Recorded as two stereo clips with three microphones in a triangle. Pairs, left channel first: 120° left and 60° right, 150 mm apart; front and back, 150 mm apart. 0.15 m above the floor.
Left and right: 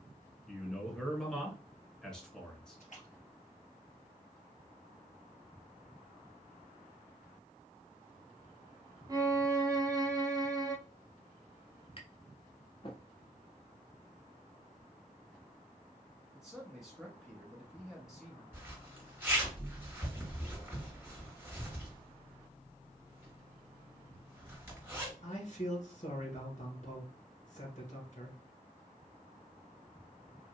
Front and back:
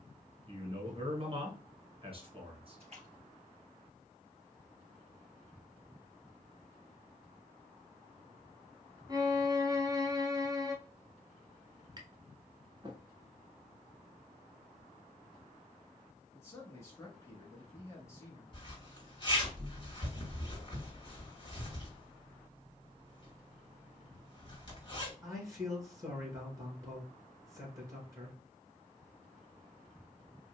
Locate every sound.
0.5 s a man speaking: 160° right, 1.5 m
2.8 s a splash: 140° left, 2 m
9.1 s a violin: 120° right, 0.9 m
12.0 s tapping: 140° left, 0.7 m
16.3 s a man speaking: 25° left, 1.0 m
18.5 s a zipper: straight ahead, 1.8 m
25.2 s a man speaking: 120° left, 2 m